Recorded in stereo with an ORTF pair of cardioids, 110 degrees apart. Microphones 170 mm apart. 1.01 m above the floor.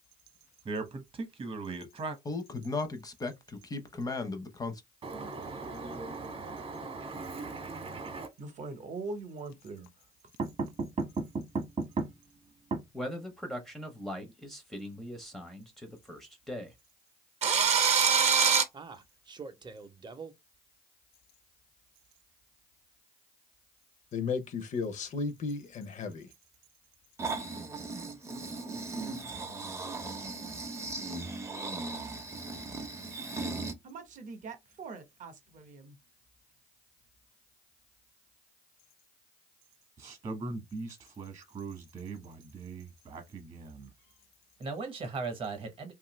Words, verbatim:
They are particularly attractive. People could not expect to keep command of the console. You'll find all you want there. Whether the production of light is fittingly assigned to the first day. Ah, short-tailed devil. They make you feel sleepy and heavy. How much did he get for it? Asked William. Stubborn beast flesh grows day by day back again. Now when Scheherazade had ended...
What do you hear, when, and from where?
0.7 s a man speaking: 35° right, 1.0 m
2.2 s a man speaking: 20° left, 0.6 m
5.0 s a bird: 35° right, 1.0 m
8.4 s a man speaking: 50° right, 0.8 m
10.4 s knocking: 35° right, 1.0 m
12.9 s a man speaking: straight ahead, 0.6 m
17.4 s a drill: 40° right, 0.7 m
18.7 s a man speaking: 25° right, 0.7 m
24.1 s a man speaking: 50° left, 0.6 m
27.2 s snoring: 15° right, 0.6 m
33.8 s a woman speaking: 50° right, 0.9 m
40.0 s a man speaking: 35° right, 1.0 m
44.6 s a man speaking: 35° right, 0.9 m